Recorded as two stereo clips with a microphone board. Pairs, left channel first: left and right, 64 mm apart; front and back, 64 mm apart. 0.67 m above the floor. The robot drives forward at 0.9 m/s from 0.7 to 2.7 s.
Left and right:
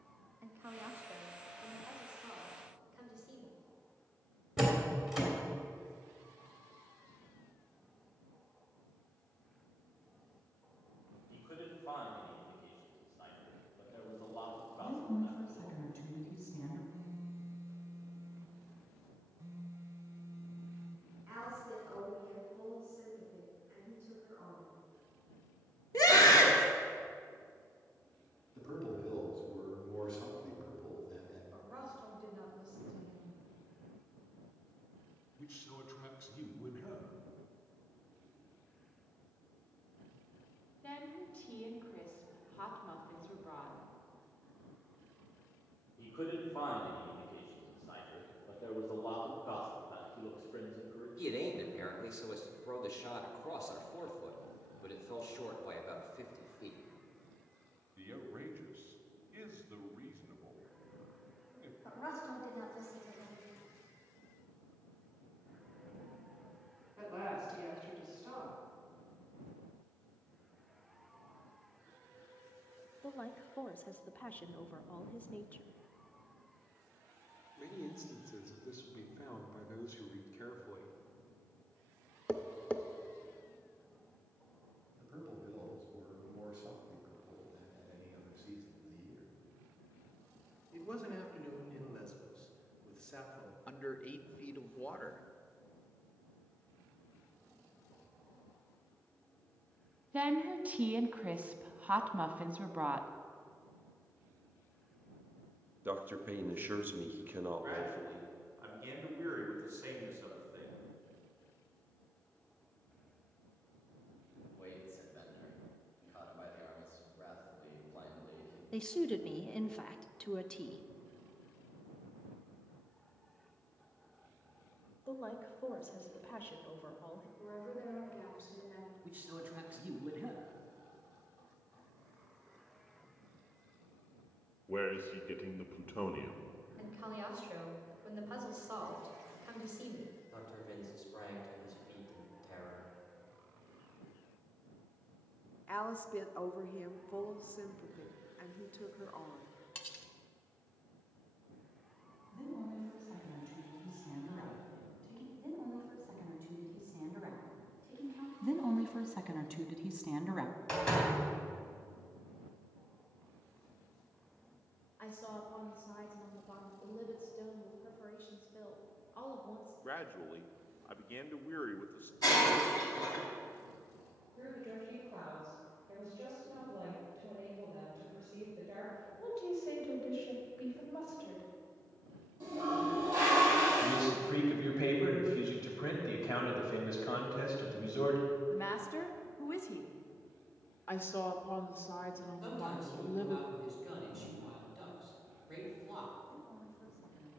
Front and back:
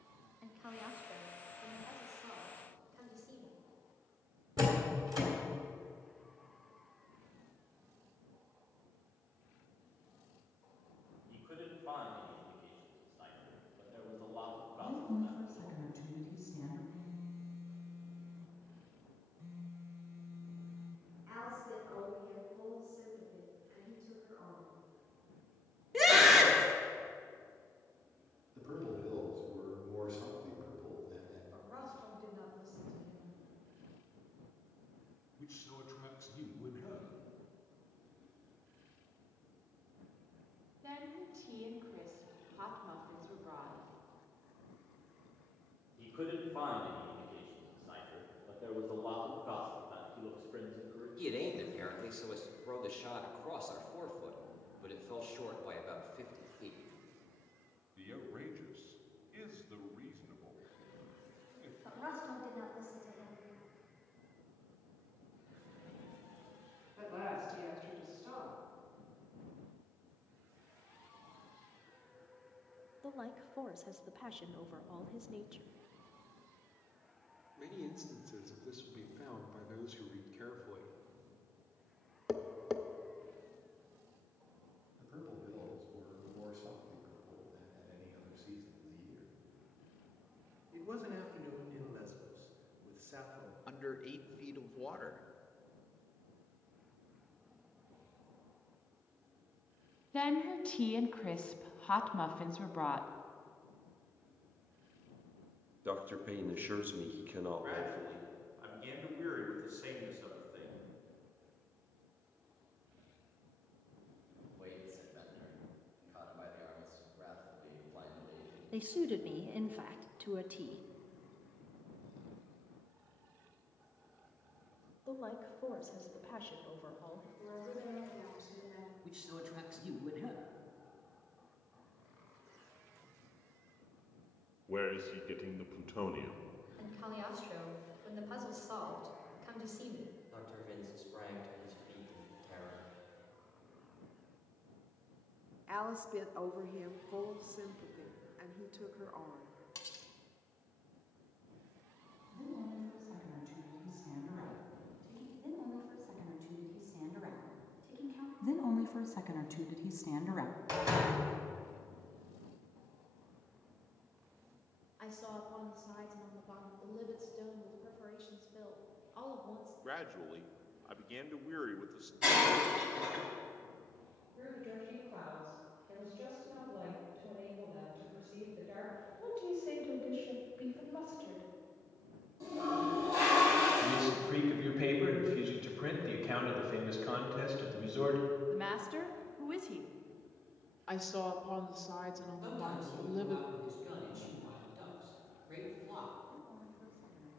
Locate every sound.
0.4 s a woman speaking: 110° right, 0.9 m; by 3.7 s 165° right, 2 m
4.6 s a door slam: 175° right, 2.5 m
11.3 s a man speaking: 120° left, 3.5 m
14.8 s a woman speaking: 45° left, 3 m
16.9 s a phone buzzing: 135° right, 0.8 m
21.3 s a woman speaking: 145° right, 4.5 m
25.9 s a scream: 95° left, 1.4 m
28.6 s a man speaking: 170° left, 4 m
31.5 s a woman speaking: 165° right, 3 m
35.4 s a man speaking: 40° left, 1.6 m
40.8 s a woman speaking: 155° left, 1.9 m
46.0 s a man speaking: 110° left, 1.8 m
51.2 s a man speaking: 75° left, 1.4 m
58.0 s a man speaking: 140° right, 1.1 m
61.8 s a woman speaking: 120° left, 3 m
67.0 s a woman speaking: 170° right, 5 m
73.0 s a woman speaking: 110° left, 0.5 m
77.6 s a man speaking: 100° left, 1.7 m
82.3 s tapping: 110° left, 0.6 m
85.0 s a man speaking: 160° right, 4 m
90.7 s a man speaking: 160° left, 1.6 m
93.7 s a man speaking: 65° left, 0.5 m
100.1 s a woman speaking: 55° right, 0.6 m
105.8 s a man speaking: 135° right, 0.7 m
107.6 s a man speaking: 145° right, 2.5 m
114.5 s a man speaking: 145° left, 3 m
118.7 s a woman speaking: 155° left, 0.5 m
125.1 s a woman speaking: 55° left, 1.0 m
127.4 s a woman speaking: 45° left, 3 m
129.0 s a man speaking: 125° right, 1.3 m
134.7 s a man speaking: 60° left, 0.7 m
136.8 s a woman speaking: 155° right, 2 m
140.3 s a man speaking: 90° left, 3.5 m
145.7 s a woman speaking: 135° left, 0.6 m
149.8 s cutlery clinking: 30° left, 1.0 m
152.3 s a woman speaking: 160° left, 4.5 m
155.4 s a woman speaking: 155° right, 4.5 m
158.4 s a woman speaking: 10° left, 0.8 m
160.7 s a door slam: 165° left, 3.5 m
165.0 s a woman speaking: 70° left, 1.2 m
169.8 s a man speaking: 85° left, 0.5 m
172.2 s breaking glass: 105° left, 3 m
174.4 s a woman speaking: 135° right, 3.5 m
179.2 s a woman speaking: 70° left, 3 m
182.4 s a toilet flushing: 150° right, 4.5 m
183.8 s a man speaking: 100° left, 3 m
188.5 s a woman speaking: 110° left, 0.9 m
190.9 s a woman speaking: 85° left, 0.9 m
192.4 s a man speaking: straight behind, 4 m
196.2 s a woman speaking: 125° left, 2.5 m